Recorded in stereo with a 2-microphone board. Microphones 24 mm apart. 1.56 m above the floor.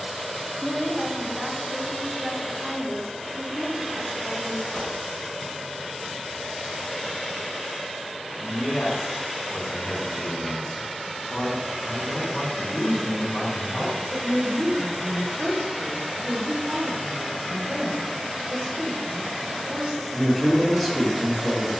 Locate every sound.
0.6 s a woman speaking: 15° left (ahead or behind), 2.5 m; by 4.6 s 50° right (ahead or behind), 4 m
4.7 s a gunshot: 50° left (ahead or behind), 1.4 m
8.3 s a man speaking: 45° left (ahead or behind), 2.5 m
14.1 s a woman speaking: 75° right (ahead or behind), 1.5 m
20.1 s a man speaking: 10° right (ahead or behind), 2.5 m